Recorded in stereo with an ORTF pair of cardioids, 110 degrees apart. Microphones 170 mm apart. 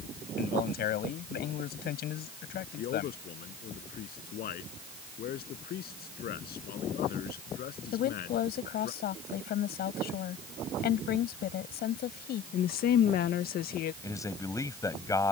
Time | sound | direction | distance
0.4 | a man speaking | 65° left | ?
2.8 | a man speaking | 65° left | ?
7.9 | a woman speaking | 65° left | ?
12.5 | a woman speaking | 60° left | ?
14.0 | a man speaking | 20° left | ?